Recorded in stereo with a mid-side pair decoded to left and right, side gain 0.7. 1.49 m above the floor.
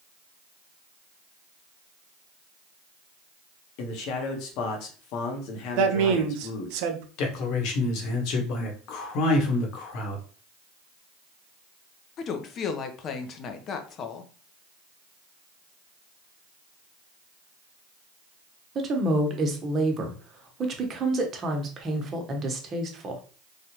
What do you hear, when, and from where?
3.8 s a man speaking: 65° left, 1.1 m
5.8 s a man speaking: 70° right, 0.7 m
7.2 s a man speaking: 60° left, 1.3 m
12.2 s a woman speaking: 45° left, 0.7 m
18.8 s a woman speaking: 30° right, 1.0 m